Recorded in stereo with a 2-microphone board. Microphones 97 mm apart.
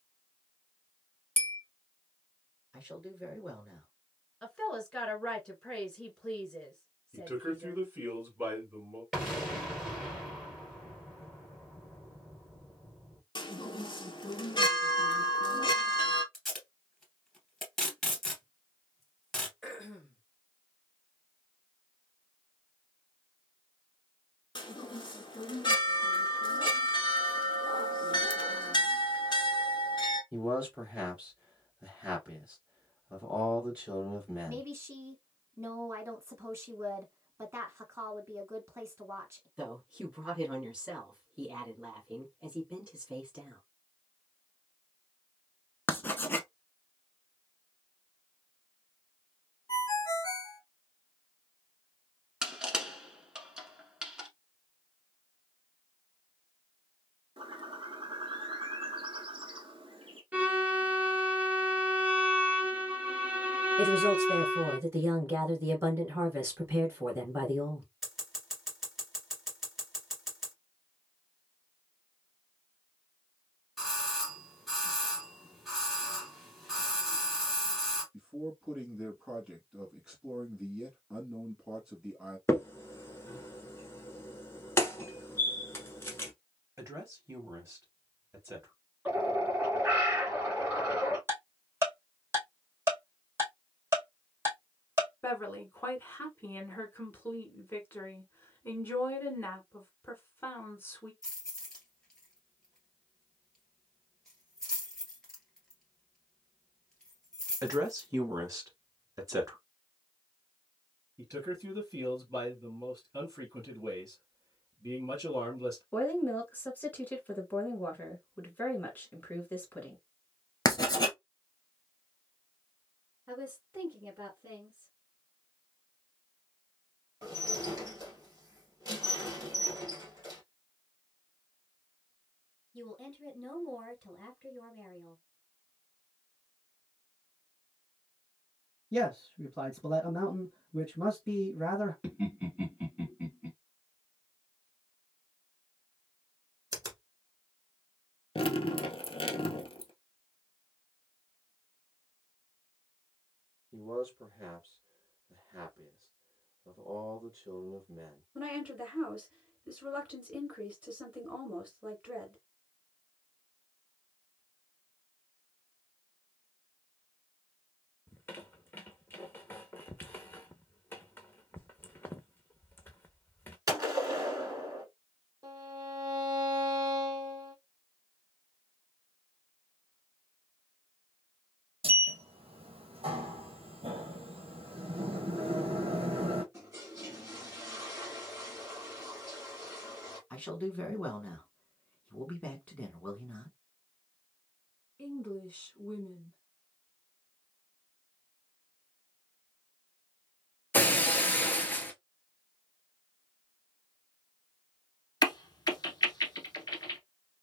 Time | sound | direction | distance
1.4 | a bell | 20° left (ahead or behind) | 1.7 m
2.7 | a man speaking | 10° right (ahead or behind) | 2 m
4.4 | a woman speaking | 5° left (ahead or behind) | 1.6 m
7.1 | a man speaking | 20° right (ahead or behind) | 1.5 m
9.1 | an explosion | centre (ahead or behind) | 2 m
13.3 | a chime | 55° left (ahead or behind) | 0.6 m
16.3 | tape being pulled | centre (ahead or behind) | 2.5 m
19.6 | throat clearing | centre (ahead or behind) | 2 m
24.6 | a chime | 55° left (ahead or behind) | 0.8 m
30.3 | a man speaking | 15° right (ahead or behind) | 2.5 m
34.5 | a woman speaking | 30° right (ahead or behind) | 1.1 m
39.6 | a woman speaking | 10° right (ahead or behind) | 1.7 m
45.9 | writing | 20° left (ahead or behind) | 0.5 m
49.7 | a ringtone | 50° left (ahead or behind) | 0.9 m
52.4 | crushing | 5° right (ahead or behind) | 0.8 m
57.4 | a bird | 60° right (ahead or behind) | 0.7 m
60.3 | a violin | 15° right (ahead or behind) | 0.9 m
63.8 | a woman speaking | 25° right (ahead or behind) | 1.8 m
68.0 | scissors | centre (ahead or behind) | 2.5 m
73.8 | a doorbell | centre (ahead or behind) | 1.8 m
78.1 | a man speaking | 5° right (ahead or behind) | 1.2 m
82.5 | a crack | 25° left (ahead or behind) | 1.0 m
86.8 | a woman speaking | 25° right (ahead or behind) | 2.5 m
89.0 | a bird | 20° right (ahead or behind) | 2 m
91.3 | ticking | 25° right (ahead or behind) | 2 m
95.2 | a woman speaking | 25° left (ahead or behind) | 1.2 m
101.2 | keys jangling | 5° left (ahead or behind) | 1.6 m
107.6 | a woman speaking | 35° right (ahead or behind) | 1.3 m
111.2 | a man speaking | 30° right (ahead or behind) | 2.5 m
115.9 | a woman speaking | 20° left (ahead or behind) | 1.4 m
120.7 | writing | 40° left (ahead or behind) | 1.0 m
123.3 | a woman speaking | 25° right (ahead or behind) | 1.9 m
127.2 | dishes clattering | 35° right (ahead or behind) | 1.7 m
132.7 | a woman speaking | centre (ahead or behind) | 2.5 m
138.9 | a man speaking | 10° left (ahead or behind) | 2.0 m
142.0 | laughter | 15° right (ahead or behind) | 1.6 m
146.7 | a finger snap | 40° right (ahead or behind) | 1.1 m
148.3 | dripping | 70° left (ahead or behind) | 0.7 m
153.7 | a man speaking | 35° right (ahead or behind) | 2.5 m
158.3 | a woman speaking | 15° right (ahead or behind) | 1.8 m
168.1 | a squeak | 25° left (ahead or behind) | 0.7 m
173.7 | a gunshot | 35° right (ahead or behind) | 1.2 m
175.4 | a violin | 40° right (ahead or behind) | 1.3 m
181.8 | a sliding door | 85° right | 0.9 m
186.5 | a toilet flushing | 30° right (ahead or behind) | 2.5 m
190.3 | a man speaking | 15° left (ahead or behind) | 1.2 m
195.0 | a woman speaking | 20° left (ahead or behind) | 1.3 m
200.7 | breaking glass | 20° left (ahead or behind) | 0.6 m
205.2 | a crack | 45° left (ahead or behind) | 0.6 m